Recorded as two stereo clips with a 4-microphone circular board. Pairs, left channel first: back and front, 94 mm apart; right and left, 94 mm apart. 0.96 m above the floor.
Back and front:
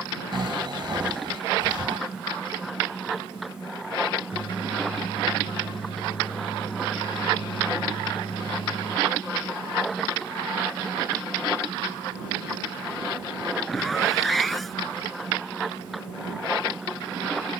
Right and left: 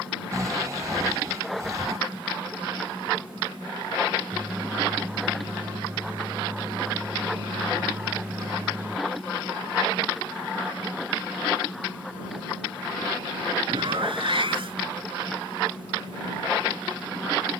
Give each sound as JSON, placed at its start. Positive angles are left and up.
{"t": 0.3, "sound": "snoring", "azimuth_deg": 35}
{"t": 4.3, "sound": "a microwave", "azimuth_deg": 150}
{"t": 13.7, "sound": "a zipper", "azimuth_deg": 90}